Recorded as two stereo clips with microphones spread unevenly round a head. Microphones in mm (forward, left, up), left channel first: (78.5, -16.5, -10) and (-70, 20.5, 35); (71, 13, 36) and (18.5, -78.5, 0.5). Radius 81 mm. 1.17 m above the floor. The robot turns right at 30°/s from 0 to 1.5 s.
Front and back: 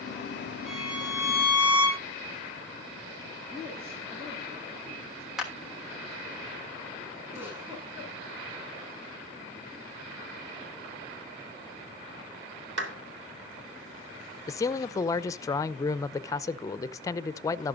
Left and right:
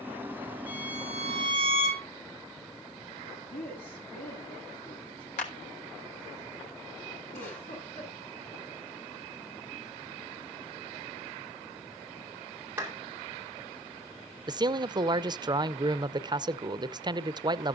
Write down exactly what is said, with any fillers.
The ceiling of the largest drawing room of the Casa Gould extended its white level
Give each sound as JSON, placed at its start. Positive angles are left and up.
{"t": 0.7, "sound": "a violin", "azimuth_deg": 75, "distance_m": 5.5}
{"t": 3.4, "sound": "a woman speaking", "azimuth_deg": 90, "distance_m": 9.0}
{"t": 5.4, "sound": "a clap", "azimuth_deg": 80, "distance_m": 2.5}
{"t": 7.3, "sound": "a giggle", "azimuth_deg": 90, "distance_m": 9.5}
{"t": 12.8, "sound": "a clap", "azimuth_deg": 160, "distance_m": 2.5}
{"t": 14.5, "sound": "a man speaking", "azimuth_deg": -80, "distance_m": 0.7}